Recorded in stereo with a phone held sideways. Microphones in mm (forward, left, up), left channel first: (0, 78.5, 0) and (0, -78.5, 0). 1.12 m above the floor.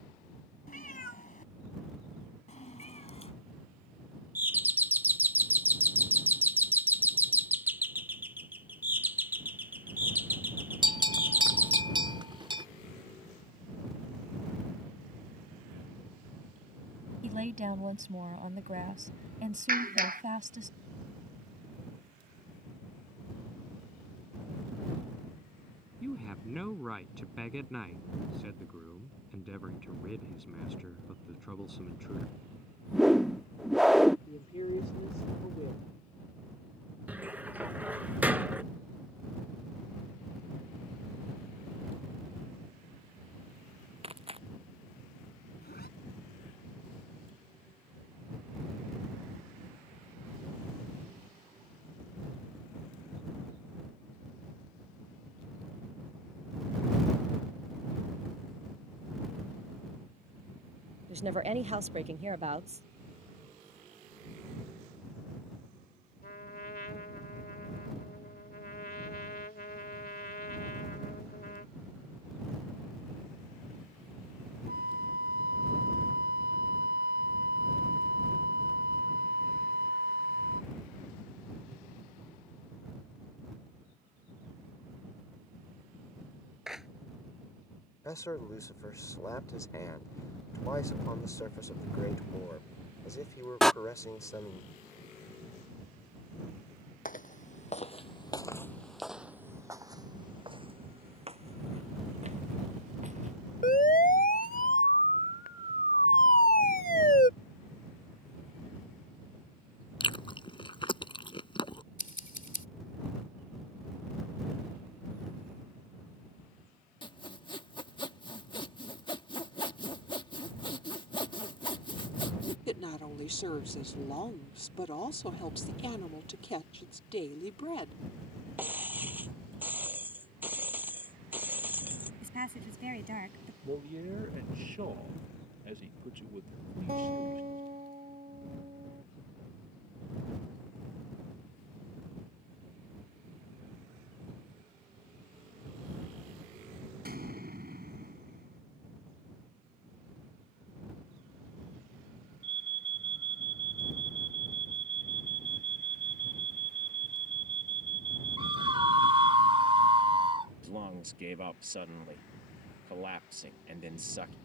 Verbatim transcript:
He lay down once more on the grass and soon fell fast asleep. "You have no right to beg at night," said the groom, endeavoring to rid his master of the troublesome intruder. The imperiousness of a will. There's never any housebreaking hereabouts. Professor Lucifer slapped his hand twice upon the surface of the great orb, as if he were caressing some... Not only serves as lungs, but also helps the animal to catch its daily bread. This passage is very dark. Moliere and Shaw, as he puts it with these lungs gave up suddenly, collapsing and then sucking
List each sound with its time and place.
0.7 s a cat meowing: 65° left (ahead or behind); by 3.3 s 40° left (ahead or behind)
4.3 s a doorbell: 10° right (ahead or behind)
10.8 s a bell: 30° right (ahead or behind)
17.2 s a woman speaking: 55° right (ahead or behind)
19.7 s a clap: 65° right (ahead or behind)
26.0 s a man speaking: centre (ahead or behind)
32.9 s a whoosh: centre (ahead or behind)
34.3 s a woman speaking: 45° left (ahead or behind)
37.1 s a cupboard door: 10° right (ahead or behind)
44.0 s tearing paper: 40° right (ahead or behind)
45.6 s a zipper: 85° left
61.1 s a woman speaking: 45° right (ahead or behind)
66.2 s a trumpet: 80° left
74.7 s a flute: 80° right
86.7 s a clap: 5° right (ahead or behind)
88.0 s a man speaking: 20° left (ahead or behind)
93.6 s a door slam: 5° left (ahead or behind)
97.0 s footsteps: 60° left (ahead or behind); by 103.3 s 50° right (ahead or behind)
103.6 s a siren: 65° left (ahead or behind); by 107.3 s 70° left (ahead or behind)
110.0 s chewing: 30° left (ahead or behind)
112.0 s scissors: 60° left (ahead or behind)
117.0 s sawing: 30° left (ahead or behind)
122.7 s a woman speaking: 35° left (ahead or behind)
128.6 s breaking glass: 10° right (ahead or behind)
132.2 s a woman speaking: 65° right (ahead or behind)
133.6 s a man speaking: 60° right (ahead or behind)
136.9 s a guitar: 65° right (ahead or behind)
147.1 s an explosion: 70° right (ahead or behind)
152.4 s an alarm: 55° left (ahead or behind)
158.4 s a scream: 35° right (ahead or behind)
160.6 s a man speaking: 60° right (ahead or behind)